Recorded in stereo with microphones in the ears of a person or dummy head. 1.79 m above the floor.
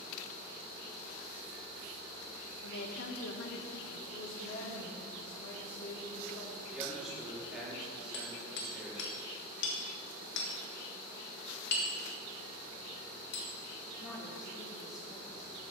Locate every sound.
2.6 s a woman speaking: 60° left (ahead or behind), 1.6 m
4.1 s a woman speaking: 80° left, 3.5 m
6.7 s a man speaking: centre (ahead or behind), 4 m
8.1 s hammering: 75° left (ahead or behind), 3 m
14.0 s a woman speaking: 25° left (ahead or behind), 2.5 m